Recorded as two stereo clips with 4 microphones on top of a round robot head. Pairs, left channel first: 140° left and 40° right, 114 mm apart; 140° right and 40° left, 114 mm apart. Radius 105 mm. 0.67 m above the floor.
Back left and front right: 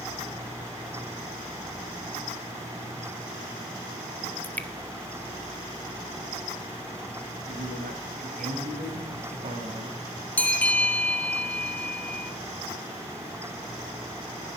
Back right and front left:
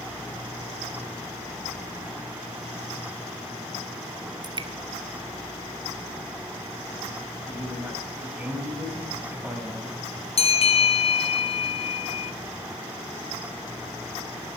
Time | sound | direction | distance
4.4 | dripping | 65° left | 1.1 m
7.5 | a man speaking | 35° right | 4 m
10.4 | a bell | 145° right | 1.3 m